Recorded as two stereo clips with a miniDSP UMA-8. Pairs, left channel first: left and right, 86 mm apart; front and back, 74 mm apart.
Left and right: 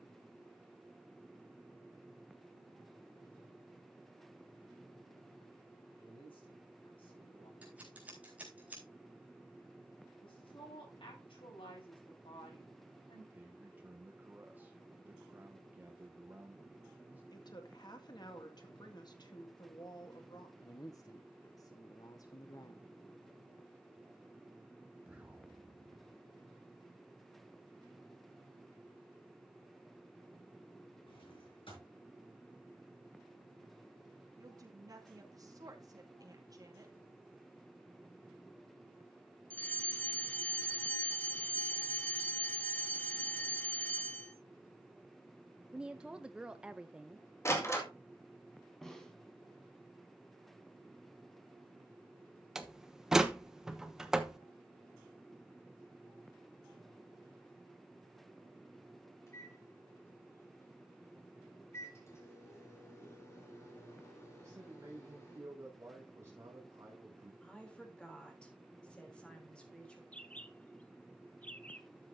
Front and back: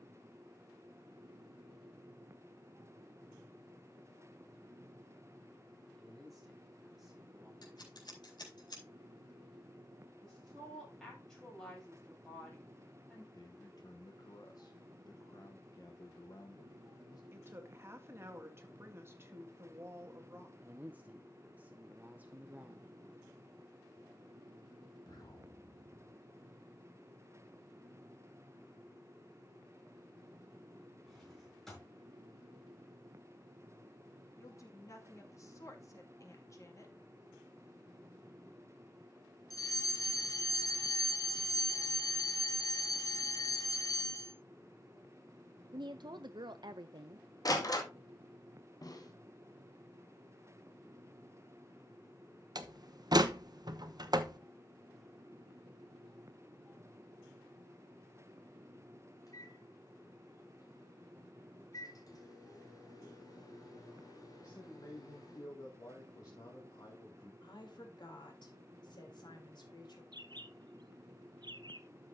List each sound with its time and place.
5.9 s a man speaking: 90° left, 8 m
7.6 s scissors: 15° right, 4 m
10.2 s a woman speaking: 85° left, 7.5 m
13.3 s a man speaking: 20° right, 0.9 m
17.3 s a woman speaking: 125° left, 1.9 m
20.6 s a man speaking: 120° left, 0.6 m
25.1 s an explosion: 15° right, 3 m
31.1 s a drawer: 85° left, 6.5 m
34.4 s a woman speaking: 45° right, 2 m
39.5 s a fire alarm: 20° left, 2.0 m
45.7 s a woman speaking: 170° right, 0.6 m
47.5 s a door slam: 35° left, 2 m
48.8 s a snare drum: 5° left, 2.5 m
52.5 s a door slam: 170° right, 0.9 m
59.3 s a microwave: 35° left, 4 m
64.4 s a man speaking: 35° right, 2.5 m
67.4 s a woman speaking: 15° left, 3.5 m
70.1 s a bird: 165° left, 0.8 m